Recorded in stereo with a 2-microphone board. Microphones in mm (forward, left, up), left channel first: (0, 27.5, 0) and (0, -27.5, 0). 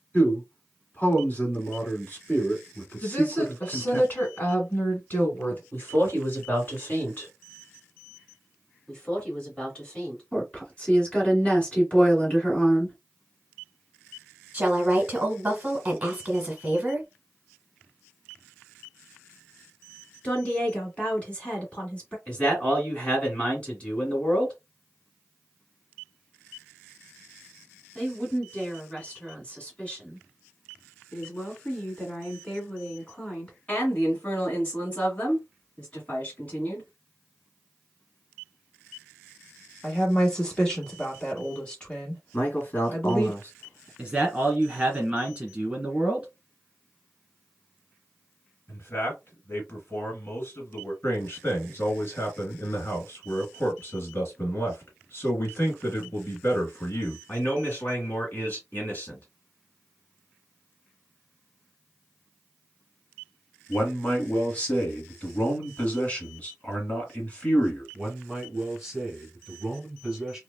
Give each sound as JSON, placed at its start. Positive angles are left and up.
{"t": 0.1, "sound": "a man speaking", "side_deg": 30, "distance_m": 1.7}
{"t": 3.0, "sound": "a woman speaking", "side_deg": 35, "distance_m": 1.8}
{"t": 5.7, "sound": "a woman speaking", "side_deg": 40, "distance_m": 1.7}
{"t": 8.9, "sound": "a woman speaking", "side_deg": 20, "distance_m": 1.8}
{"t": 10.3, "sound": "a woman speaking", "side_deg": 25, "distance_m": 1.8}
{"t": 14.5, "sound": "a woman speaking", "side_deg": -20, "distance_m": 1.2}
{"t": 20.2, "sound": "a woman speaking", "side_deg": 20, "distance_m": 1.6}
{"t": 22.3, "sound": "a man speaking", "side_deg": 20, "distance_m": 1.7}
{"t": 27.9, "sound": "a woman speaking", "side_deg": 25, "distance_m": 1.8}
{"t": 31.1, "sound": "a woman speaking", "side_deg": 15, "distance_m": 1.9}
{"t": 33.7, "sound": "a woman speaking", "side_deg": 20, "distance_m": 1.6}
{"t": 39.8, "sound": "a woman speaking", "side_deg": 20, "distance_m": 1.0}
{"t": 42.3, "sound": "a man speaking", "side_deg": 40, "distance_m": 1.9}
{"t": 44.0, "sound": "a man speaking", "side_deg": -20, "distance_m": 1.6}
{"t": 48.7, "sound": "a man speaking", "side_deg": 40, "distance_m": 1.7}
{"t": 51.0, "sound": "a man speaking", "side_deg": 40, "distance_m": 1.8}
{"t": 57.3, "sound": "a man speaking", "side_deg": 35, "distance_m": 2.0}
{"t": 63.7, "sound": "a man speaking", "side_deg": 25, "distance_m": 1.3}
{"t": 67.9, "sound": "a man speaking", "side_deg": -5, "distance_m": 1.7}